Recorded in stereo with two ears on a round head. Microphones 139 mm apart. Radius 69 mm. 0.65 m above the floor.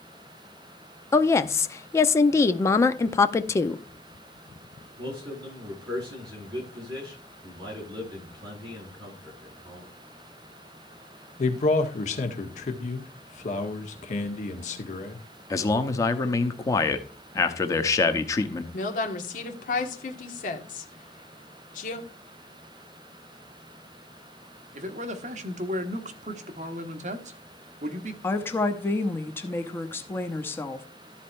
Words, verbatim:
Oh, yes. Yes, indeed, Mama and Papa, too. Most of them were persons in good position who might have lived in plenty and comfort at home. They brought or sent her tribute, flowers, candy, and cigarettes. As long as I remained quiet after their shabby treatment. Milled on receipt of price, fifty cents. Gio? If it were the fashion to wear nooks perched upon women's heads, would you be... I've tried vainly to make her explain herself,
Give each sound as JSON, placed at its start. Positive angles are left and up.
{"t": 1.1, "sound": "a woman speaking", "side_deg": 20, "distance_m": 0.6}
{"t": 5.0, "sound": "a man speaking", "side_deg": -30, "distance_m": 8.0}
{"t": 11.4, "sound": "a man speaking", "side_deg": 50, "distance_m": 1.6}
{"t": 15.5, "sound": "a man speaking", "side_deg": 20, "distance_m": 0.9}
{"t": 18.7, "sound": "a woman speaking", "side_deg": 55, "distance_m": 1.7}
{"t": 24.7, "sound": "a man speaking", "side_deg": -50, "distance_m": 1.1}
{"t": 28.2, "sound": "a woman speaking", "side_deg": 15, "distance_m": 1.0}